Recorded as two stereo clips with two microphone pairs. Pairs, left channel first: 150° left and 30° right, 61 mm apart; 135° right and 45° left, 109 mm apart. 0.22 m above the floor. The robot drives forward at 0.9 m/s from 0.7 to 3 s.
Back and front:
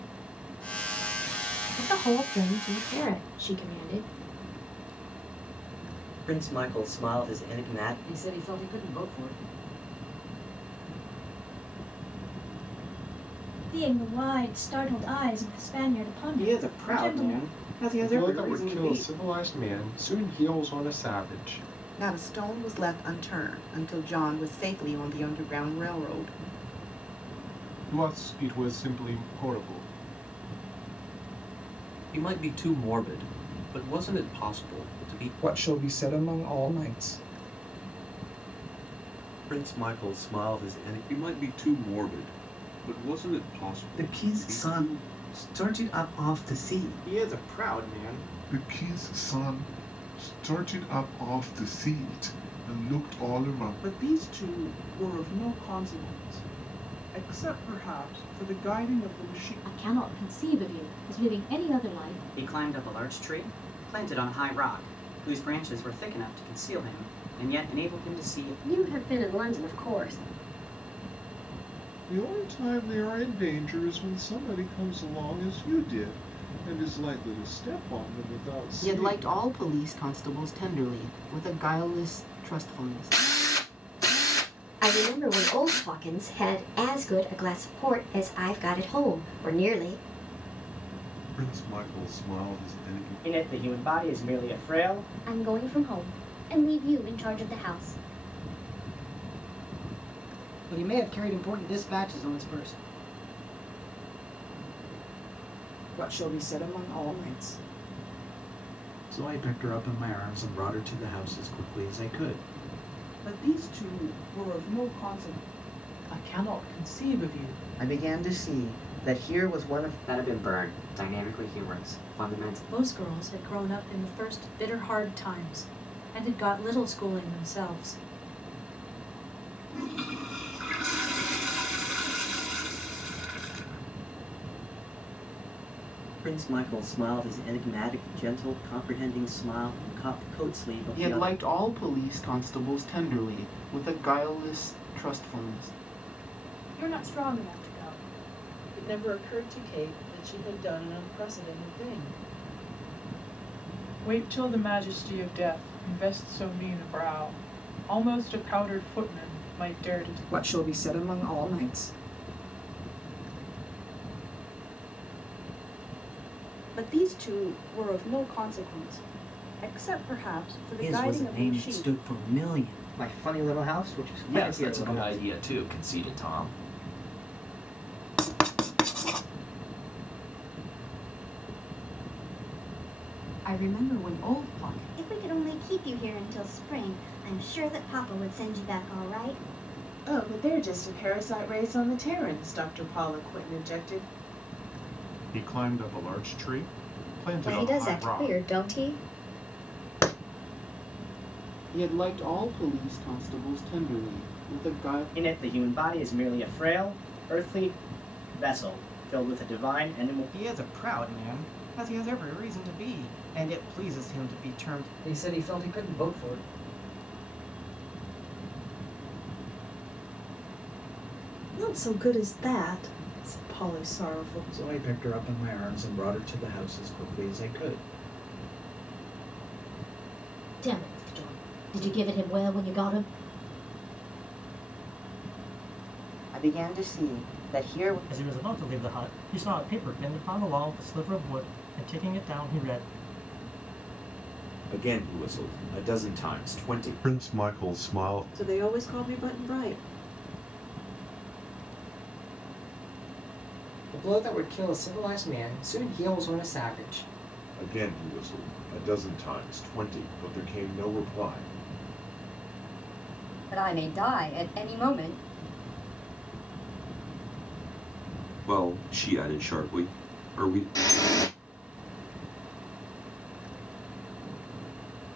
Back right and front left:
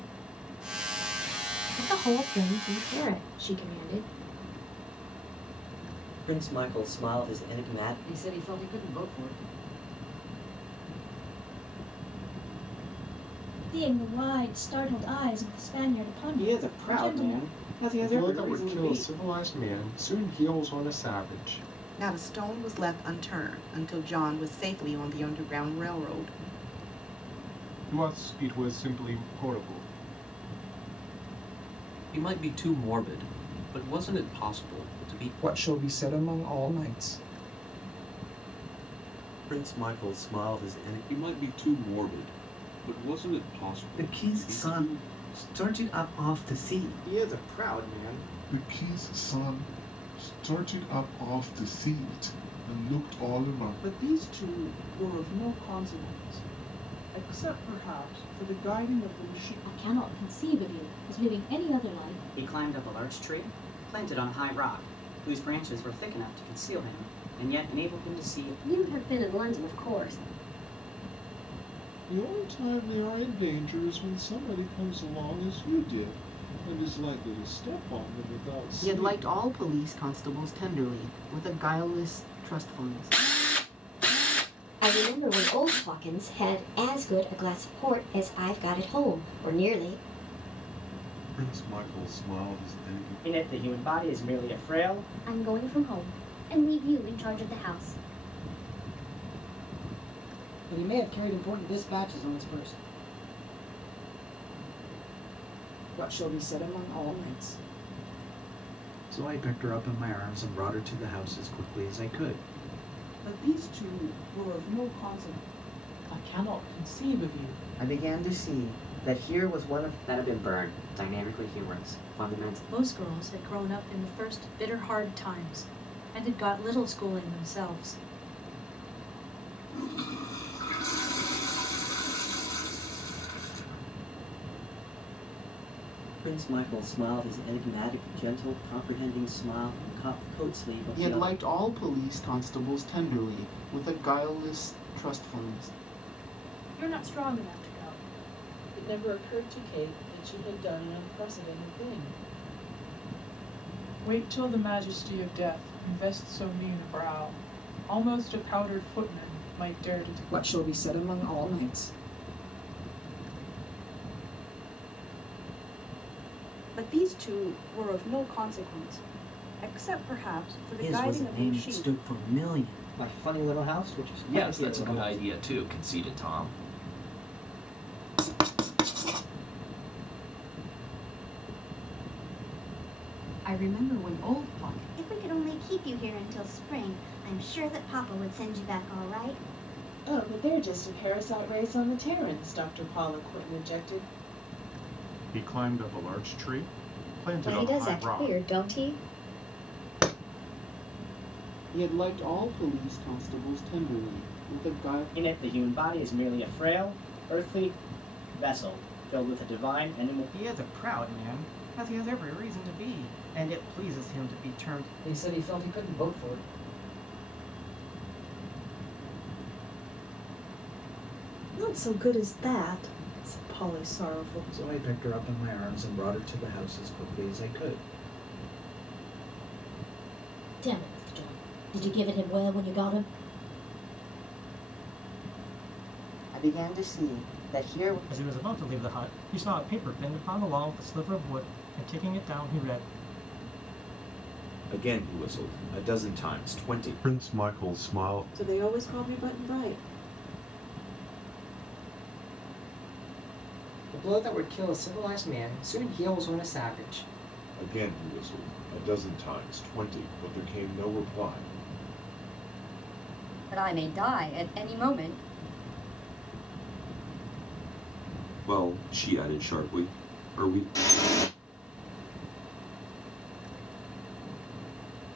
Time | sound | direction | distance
1.8 | a woman speaking | 145° left | 1.3 m
6.3 | a man speaking | 170° right | 2 m
8.1 | a man speaking | 140° left | 2.0 m
13.7 | a woman speaking | 160° right | 1.7 m
16.4 | a man speaking | 165° right | 3 m
18.0 | a man speaking | 175° right | 1.2 m
22.0 | a woman speaking | 125° left | 1.2 m
27.9 | a man speaking | 115° left | 1.3 m
32.1 | a man speaking | 140° left | 1.5 m
35.4 | a woman speaking | 125° left | 1.3 m
39.5 | a man speaking | straight behind | 1.2 m
41.1 | a man speaking | 145° right | 2.5 m
44.0 | a man speaking | 150° left | 2.5 m
47.0 | a man speaking | 175° left | 3 m
48.5 | a man speaking | 160° right | 3 m
53.8 | a woman speaking | 170° right | 2.5 m
59.6 | a woman speaking | 155° right | 2.5 m
62.4 | a man speaking | 175° left | 2.5 m
68.6 | a woman speaking | 140° right | 1.5 m
72.1 | a man speaking | 145° right | 3 m
78.8 | a man speaking | 100° left | 1.3 m
83.1 | a drill | 145° left | 1.1 m
84.8 | a woman speaking | 155° right | 3 m
91.4 | a man speaking | 135° left | 2.5 m
93.2 | a man speaking | straight behind | 1.5 m
95.3 | a woman speaking | 170° right | 1.1 m
100.7 | a man speaking | 145° right | 2 m
106.0 | a woman speaking | 175° left | 2.5 m
109.1 | a man speaking | 115° left | 2.5 m
113.2 | a woman speaking | 170° right | 1.8 m
116.1 | a woman speaking | straight behind | 2.5 m
117.8 | a man speaking | 160° left | 2.5 m
120.1 | a man speaking | 175° left | 2.0 m
122.7 | a woman speaking | 140° left | 1.5 m
129.7 | a toilet flushing | 130° right | 1.3 m
136.2 | a man speaking | 160° right | 2.5 m
140.9 | a man speaking | 165° right | 1.3 m
146.8 | a woman speaking | 125° left | 1.8 m
148.8 | a woman speaking | straight behind | 3.5 m
154.1 | a woman speaking | 165° right | 1.5 m
160.3 | a woman speaking | 140° right | 1.7 m
166.8 | a woman speaking | 115° left | 1.0 m
170.8 | a man speaking | 165° left | 1.9 m
173.0 | a man speaking | 155° right | 3 m
174.3 | a man speaking | 120° left | 1.8 m
178.2 | writing | 85° left | 0.7 m
183.4 | a woman speaking | 130° left | 2.5 m
185.0 | a woman speaking | 140° left | 1.8 m
190.1 | a woman speaking | 160° right | 2.5 m
195.3 | a man speaking | 105° left | 1.6 m
197.4 | a woman speaking | 175° right | 3 m
200.0 | a clap | 125° left | 1.5 m
201.7 | a man speaking | 140° right | 2.5 m
205.2 | a man speaking | 170° right | 2.5 m
210.3 | a man speaking | 60° left | 1.2 m
215.0 | a man speaking | 170° right | 3 m
221.6 | a woman speaking | 165° left | 2 m
224.5 | a man speaking | 165° left | 2.5 m
230.6 | a woman speaking | 140° right | 3 m
236.3 | a man speaking | 150° right | 1.1 m
238.1 | a man speaking | straight ahead | 1.1 m
244.7 | a man speaking | 150° left | 1.9 m
247.0 | a man speaking | 80° left | 1.1 m
248.3 | a woman speaking | 170° left | 2.5 m
253.9 | a man speaking | 145° left | 1.9 m
257.6 | a man speaking | 170° right | 2.0 m
263.5 | a woman speaking | 125° left | 1.4 m
268.5 | a man speaking | 150° right | 2 m
270.8 | dripping | 165° left | 0.8 m